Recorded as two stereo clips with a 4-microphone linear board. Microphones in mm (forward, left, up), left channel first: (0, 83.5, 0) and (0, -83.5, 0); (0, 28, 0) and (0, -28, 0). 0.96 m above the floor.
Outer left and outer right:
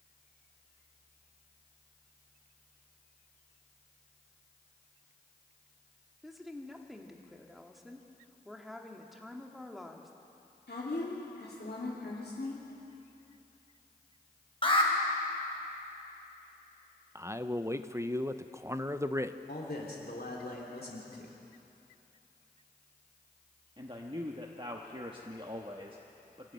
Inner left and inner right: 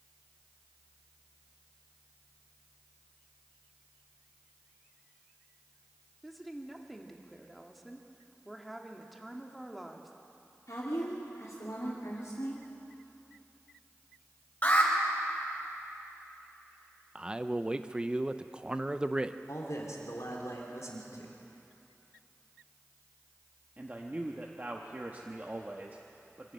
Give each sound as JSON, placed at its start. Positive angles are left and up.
{"t": 6.2, "sound": "a woman speaking", "side_deg": 0, "distance_m": 1.8}
{"t": 10.7, "sound": "a woman speaking", "side_deg": 75, "distance_m": 3.0}
{"t": 14.6, "sound": "an alarm", "side_deg": 30, "distance_m": 3.5}
{"t": 17.1, "sound": "a man speaking", "side_deg": -15, "distance_m": 0.6}
{"t": 19.5, "sound": "a man speaking", "side_deg": 70, "distance_m": 3.5}
{"t": 23.8, "sound": "a man speaking", "side_deg": -30, "distance_m": 1.1}